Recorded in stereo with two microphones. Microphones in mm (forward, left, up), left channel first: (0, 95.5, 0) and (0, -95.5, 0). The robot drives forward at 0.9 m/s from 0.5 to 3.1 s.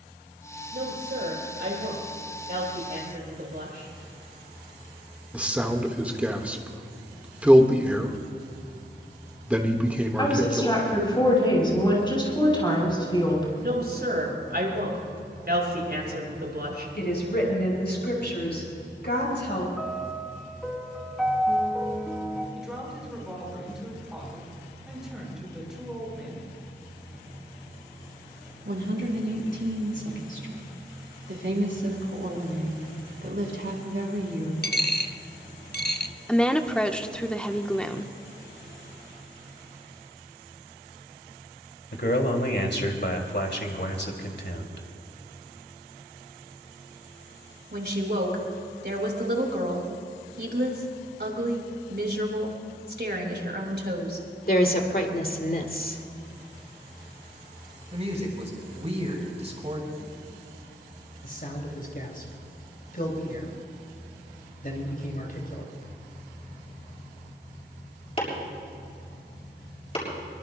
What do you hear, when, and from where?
0.7 s a woman speaking: 65° right (ahead or behind), 3.5 m; by 3.9 s 60° right (ahead or behind), 3.5 m
5.3 s a man speaking: 5° right (ahead or behind), 1.2 m
10.2 s a woman speaking: 25° left (ahead or behind), 5.5 m
13.6 s a woman speaking: 55° right (ahead or behind), 5 m
17.0 s a woman speaking: 65° left (ahead or behind), 5 m
19.8 s a piano: centre (ahead or behind), 3 m
22.6 s a man speaking: 5° right (ahead or behind), 7 m
28.6 s a woman speaking: 75° right (ahead or behind), 3.5 m
34.6 s a dropped coin: 55° left (ahead or behind), 0.6 m
36.3 s a woman speaking: 5° left (ahead or behind), 0.8 m
41.9 s a man speaking: 65° left (ahead or behind), 2 m
47.7 s a woman speaking: 60° right (ahead or behind), 3 m
54.5 s a woman speaking: 50° left (ahead or behind), 1.9 m
57.9 s a woman speaking: 35° right (ahead or behind), 3.5 m
61.2 s a man speaking: 50° left (ahead or behind), 4 m
68.2 s chopping: 30° left (ahead or behind), 6.5 m